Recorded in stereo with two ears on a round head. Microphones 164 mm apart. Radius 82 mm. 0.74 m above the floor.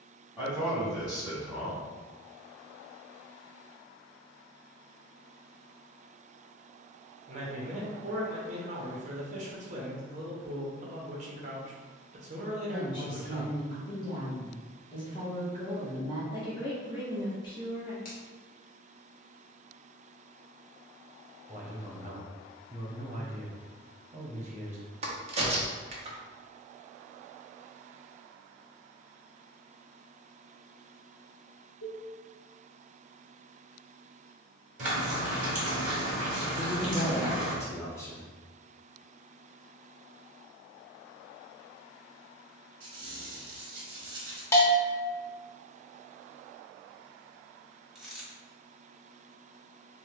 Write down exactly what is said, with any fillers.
"I thought of this," said Tom. It might be a minute, or it might be an hour before the fish would swim into the little pool above which he crouched. But sooner or later, then one would come. Then she swam up and down, as if I were a girl in a mat, like a great ring of pure... Why do you not know? You have no idea. All these years... Who was that? That's the officer.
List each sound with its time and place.
0.4 s a man speaking: 5° right (ahead or behind), 1.6 m
7.3 s a man speaking: 40° right (ahead or behind), 0.7 m
12.6 s a woman speaking: 25° left (ahead or behind), 1.1 m
16.3 s a woman speaking: 25° left (ahead or behind), 1.2 m
18.1 s a finger snap: 50° left (ahead or behind), 0.9 m
21.5 s a man speaking: 40° right (ahead or behind), 0.8 m
25.0 s a crack: 35° right (ahead or behind), 0.6 m
31.8 s a cowbell: 75° left (ahead or behind), 0.8 m
34.8 s frying: 40° right (ahead or behind), 1.2 m
36.5 s a man speaking: 15° left (ahead or behind), 0.9 m
42.8 s a squeak: 25° right (ahead or behind), 0.9 m
44.5 s a bell: 15° left (ahead or behind), 0.6 m
48.0 s a dropped coin: centre (ahead or behind), 1.3 m